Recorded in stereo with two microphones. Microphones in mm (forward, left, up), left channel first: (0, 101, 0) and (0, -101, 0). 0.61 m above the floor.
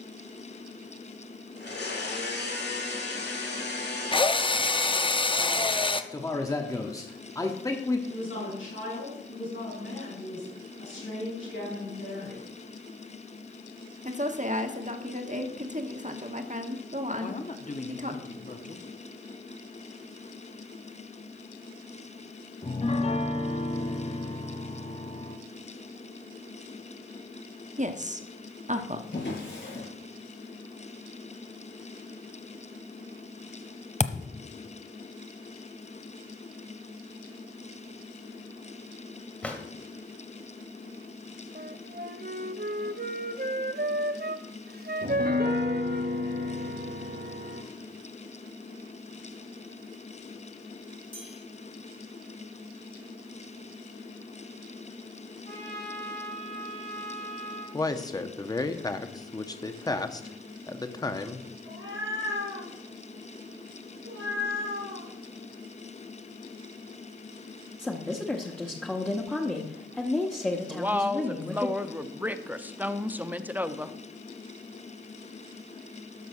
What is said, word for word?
So far as that goes, I think we... He was not a child, he was not a man, he was a strange gathering fairy. And so say I, said Don Quixote. Continue, Sancho, my friend. Go on. Oh, I'm not doing anything purple. Yes, Arthur. Why, sir, the very acts which they fast at the time Some visitors have just called in upon me, and they say the town walls is ringing and with floors the... were brick or stone cemented over.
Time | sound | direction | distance
1.6 | a blender | 55° left (ahead or behind) | 2.5 m
4.1 | a drill | 25° left (ahead or behind) | 0.6 m
6.1 | a man speaking | 15° left (ahead or behind) | 0.9 m
8.1 | a woman speaking | 70° left (ahead or behind) | 6.5 m
14.1 | a woman speaking | 40° right (ahead or behind) | 1.1 m
17.2 | a woman speaking | 40° left (ahead or behind) | 1.1 m
22.6 | a piano | 30° left (ahead or behind) | 1.1 m
27.8 | a woman speaking | 35° right (ahead or behind) | 0.8 m
29.1 | a drawer | 65° left (ahead or behind) | 6 m
34.0 | a thud | 35° left (ahead or behind) | 0.9 m
39.4 | a drawer | 5° left (ahead or behind) | 1.7 m
41.5 | a flute | 50° right (ahead or behind) | 0.5 m
45.0 | a piano | 50° right (ahead or behind) | 1.0 m
51.1 | a chime | 70° right (ahead or behind) | 4 m
55.4 | a trumpet | 55° left (ahead or behind) | 6.5 m
57.7 | a man speaking | 20° left (ahead or behind) | 0.8 m
61.6 | a cat meowing | 80° right | 3.5 m
67.8 | a woman speaking | 5° left (ahead or behind) | 1.1 m
70.7 | a woman speaking | 10° right (ahead or behind) | 0.5 m